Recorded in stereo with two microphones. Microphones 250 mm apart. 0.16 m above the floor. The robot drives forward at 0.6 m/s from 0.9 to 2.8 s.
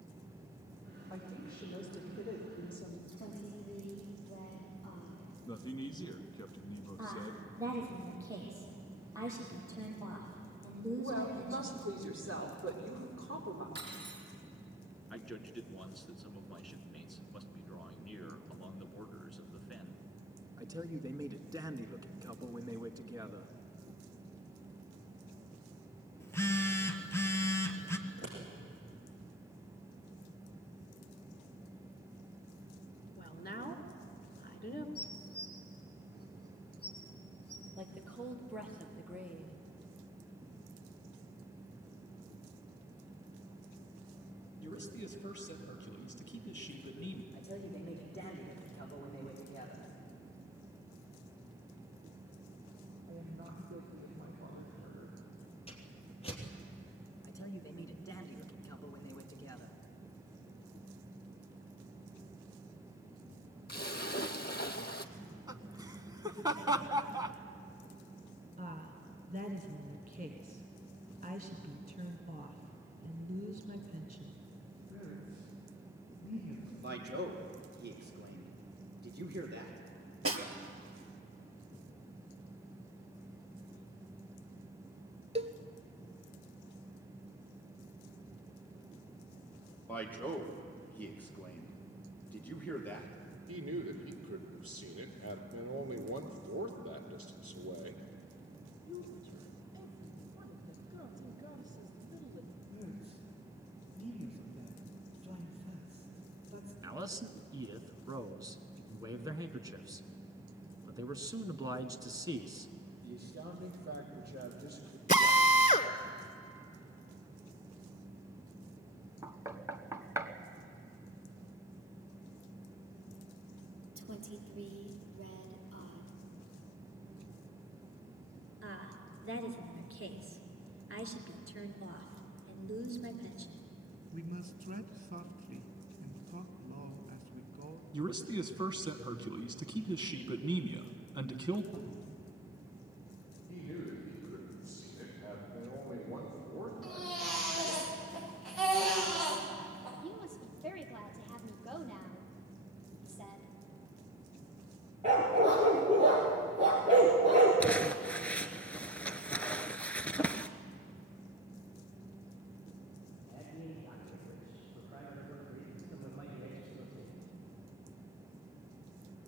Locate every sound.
1.1 s a woman speaking: 20° left (ahead or behind), 8.5 m
3.1 s a woman speaking: 25° left (ahead or behind), 5 m
5.5 s a man speaking: 15° left (ahead or behind), 1.4 m
7.0 s a woman speaking: 10° right (ahead or behind), 4 m
11.0 s a woman speaking: 55° right (ahead or behind), 6 m
13.8 s cutlery clinking: 40° right (ahead or behind), 4 m
15.1 s a man speaking: centre (ahead or behind), 1.8 m
20.6 s a man speaking: 15° right (ahead or behind), 1.4 m
26.2 s a phone buzzing: 10° left (ahead or behind), 1.3 m
28.1 s scissors: 45° right (ahead or behind), 7 m
33.2 s a woman speaking: 40° left (ahead or behind), 2 m
35.0 s dishes clattering: 40° left (ahead or behind), 3 m
37.8 s a woman speaking: 5° right (ahead or behind), 3.5 m
44.6 s a man speaking: 45° left (ahead or behind), 3 m
47.3 s a man speaking: 25° left (ahead or behind), 7.5 m
53.1 s a woman speaking: 35° right (ahead or behind), 5 m
55.7 s a whoosh: 25° left (ahead or behind), 3 m
57.2 s a man speaking: 15° left (ahead or behind), 2 m
63.7 s a splash: 40° left (ahead or behind), 1.2 m
65.2 s laughter: 15° right (ahead or behind), 1.0 m
68.6 s a woman speaking: 35° right (ahead or behind), 1.5 m
74.9 s a man speaking: 10° right (ahead or behind), 9.5 m
76.8 s a man speaking: 45° right (ahead or behind), 3.5 m
80.2 s a snare drum: 65° right (ahead or behind), 2 m
85.3 s a cowbell: 25° right (ahead or behind), 1.2 m
89.9 s a man speaking: 5° left (ahead or behind), 3.5 m
93.5 s a man speaking: 65° right (ahead or behind), 3.5 m
98.8 s a woman speaking: 15° right (ahead or behind), 2.5 m
102.7 s a man speaking: 25° right (ahead or behind), 5 m
106.8 s a man speaking: 15° right (ahead or behind), 1.3 m
113.0 s a man speaking: 40° right (ahead or behind), 5 m
115.1 s a drill: 30° left (ahead or behind), 1.2 m
119.2 s knocking: 10° right (ahead or behind), 0.9 m
124.0 s a woman speaking: 60° right (ahead or behind), 4 m
128.6 s a woman speaking: 60° right (ahead or behind), 3 m
134.1 s a man speaking: 35° right (ahead or behind), 1.3 m
137.9 s a man speaking: 20° right (ahead or behind), 1.3 m
141.7 s a cupboard door: centre (ahead or behind), 6 m
143.5 s a man speaking: 10° right (ahead or behind), 9.5 m
146.8 s a baby crying: centre (ahead or behind), 10 m
150.0 s a woman speaking: centre (ahead or behind), 3.5 m
155.0 s a dog barking: 25° right (ahead or behind), 6 m
157.6 s crumpling: 5° left (ahead or behind), 0.8 m
163.3 s a man speaking: 15° right (ahead or behind), 6.5 m